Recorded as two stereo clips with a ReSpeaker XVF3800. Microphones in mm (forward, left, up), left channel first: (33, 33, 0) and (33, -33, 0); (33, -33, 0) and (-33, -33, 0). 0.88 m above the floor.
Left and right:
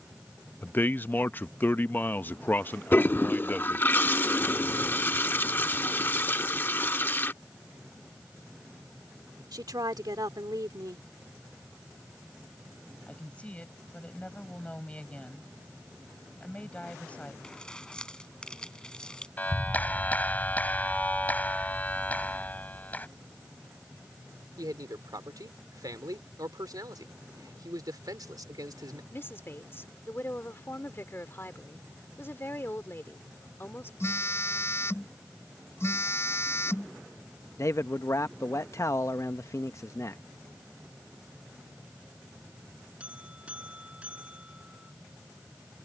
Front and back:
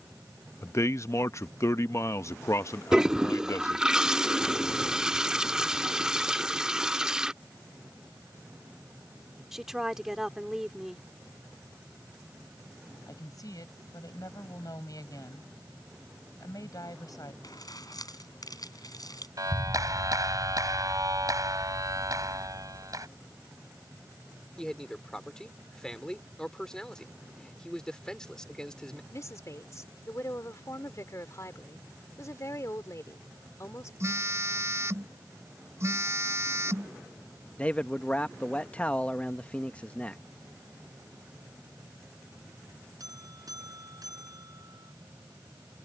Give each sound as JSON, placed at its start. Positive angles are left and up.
{"t": 0.6, "sound": "a man speaking", "azimuth_deg": 30}
{"t": 2.9, "sound": "a toilet flushing", "azimuth_deg": 110}
{"t": 9.5, "sound": "a woman speaking", "azimuth_deg": -95}
{"t": 13.1, "sound": "a woman speaking", "azimuth_deg": 20}
{"t": 17.4, "sound": "keys jangling", "azimuth_deg": 10}
{"t": 19.4, "sound": "a clap", "azimuth_deg": 155}
{"t": 24.6, "sound": "a man speaking", "azimuth_deg": -80}
{"t": 29.1, "sound": "a woman speaking", "azimuth_deg": 35}
{"t": 34.0, "sound": "a phone buzzing", "azimuth_deg": 135}
{"t": 37.6, "sound": "a man speaking", "azimuth_deg": 65}
{"t": 43.0, "sound": "a buzzer", "azimuth_deg": -160}